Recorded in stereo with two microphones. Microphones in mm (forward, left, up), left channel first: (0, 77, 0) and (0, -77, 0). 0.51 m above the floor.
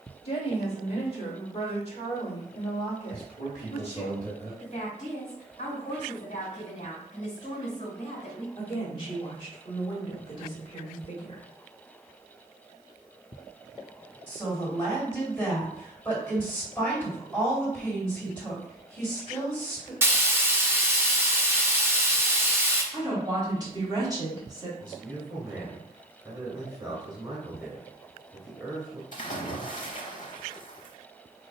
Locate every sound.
0.2 s a woman speaking: 40° left (ahead or behind), 1.4 m
3.1 s a man speaking: 5° left (ahead or behind), 1.5 m
4.6 s a woman speaking: 50° left (ahead or behind), 1.7 m
8.6 s a woman speaking: 30° left (ahead or behind), 1.6 m
14.3 s a woman speaking: 15° left (ahead or behind), 1.9 m
20.0 s frying: 15° right (ahead or behind), 0.5 m
22.9 s a woman speaking: 25° right (ahead or behind), 1.2 m
24.8 s a man speaking: 20° right (ahead or behind), 1.2 m
29.1 s a splash: 55° left (ahead or behind), 0.6 m